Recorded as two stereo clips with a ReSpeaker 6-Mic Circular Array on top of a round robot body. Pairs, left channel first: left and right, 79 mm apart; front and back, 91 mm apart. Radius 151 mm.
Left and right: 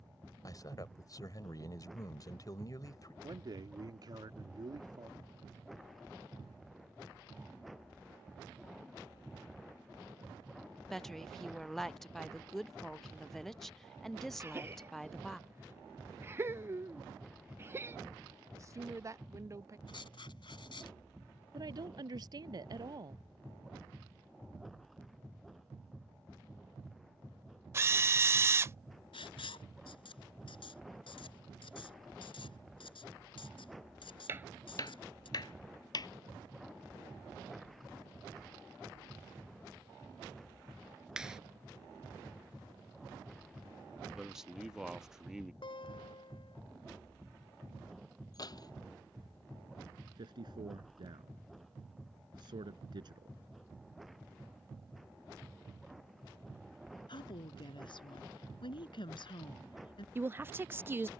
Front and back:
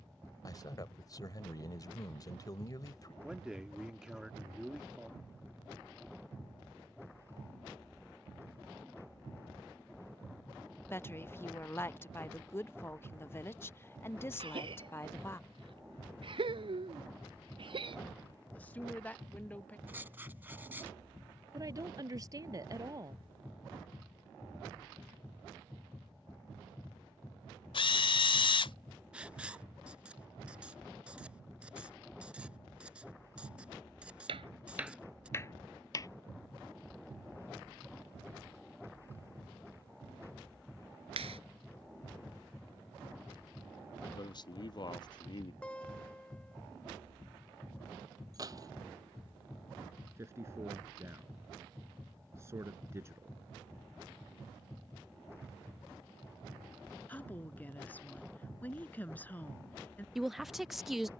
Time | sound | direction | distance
0.4 | a man speaking | 50° left | ?
3.2 | a man speaking | 100° right | ?
10.9 | a woman speaking | 10° left | ?
14.4 | a gasp | 155° right | ?
18.5 | a woman speaking | 65° right | ?
19.9 | writing | 110° left | ?
21.5 | a woman speaking | 130° right | ?
27.7 | a drill | 30° right | ?
29.1 | writing | 100° left | ?
34.3 | footsteps | 155° right | ?
41.2 | a clap | 175° right | ?
44.2 | a man speaking | 10° right | ?
45.6 | a guitar | 80° left | ?
48.3 | keys jangling | 130° left | ?
50.2 | a man speaking | 120° right | ?
57.1 | a woman speaking | 70° left | ?
60.1 | a woman speaking | 95° right | ?